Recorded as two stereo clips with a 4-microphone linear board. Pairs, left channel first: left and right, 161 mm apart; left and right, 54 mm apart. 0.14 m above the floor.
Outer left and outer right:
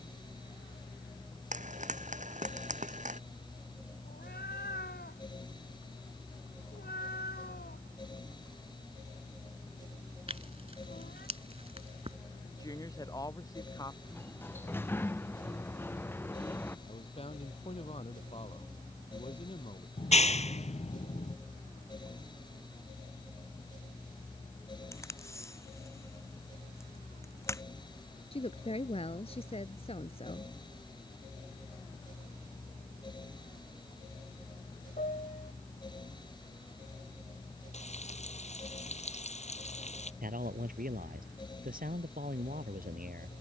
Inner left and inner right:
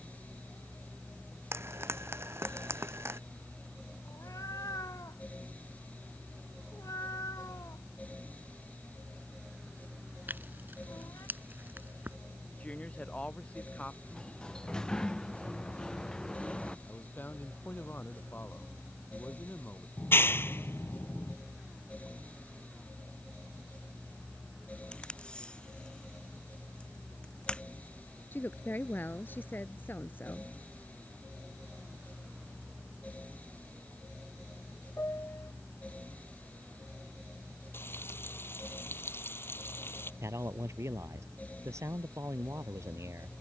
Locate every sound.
1.5 s frying: 50° right (ahead or behind)
4.0 s a cat meowing: 90° left
10.3 s tearing paper: 40° right (ahead or behind)
12.5 s a woman speaking: 25° left (ahead or behind)
14.1 s a sliding door: 15° left (ahead or behind)
16.9 s a man speaking: 40° left (ahead or behind)
20.0 s a clap: 45° left (ahead or behind)
24.9 s tape being pulled: 15° left (ahead or behind)
28.3 s a woman speaking: 40° left (ahead or behind)
35.0 s a piano: 55° left (ahead or behind)
37.7 s frying: 45° left (ahead or behind)
40.2 s a man speaking: 65° right (ahead or behind)